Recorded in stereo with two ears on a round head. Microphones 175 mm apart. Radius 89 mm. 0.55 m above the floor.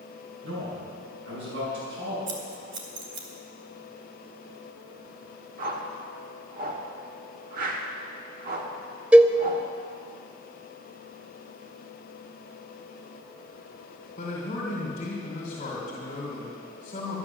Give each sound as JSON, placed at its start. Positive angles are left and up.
{"t": 0.4, "sound": "a man speaking", "side_deg": -65, "distance_m": 6.0}
{"t": 2.3, "sound": "scissors", "side_deg": -65, "distance_m": 2.0}
{"t": 5.6, "sound": "a whoosh", "side_deg": -45, "distance_m": 1.2}
{"t": 9.1, "sound": "a cowbell", "side_deg": -5, "distance_m": 0.6}
{"t": 14.2, "sound": "a man speaking", "side_deg": 40, "distance_m": 2.5}